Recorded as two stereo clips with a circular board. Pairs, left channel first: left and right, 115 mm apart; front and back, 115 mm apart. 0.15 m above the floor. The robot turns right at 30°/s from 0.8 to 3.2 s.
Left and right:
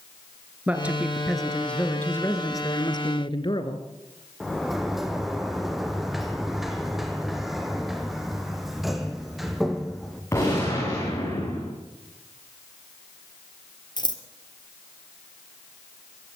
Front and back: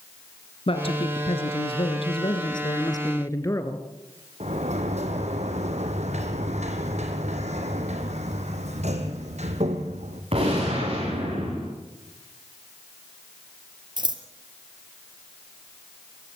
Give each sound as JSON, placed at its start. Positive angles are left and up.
{"t": 0.7, "sound": "a man speaking", "azimuth_deg": -15, "distance_m": 2.0}
{"t": 4.4, "sound": "a sliding door", "azimuth_deg": 180, "distance_m": 2.0}
{"t": 10.3, "sound": "a gunshot", "azimuth_deg": 155, "distance_m": 8.5}
{"t": 14.0, "sound": "scissors", "azimuth_deg": 135, "distance_m": 2.0}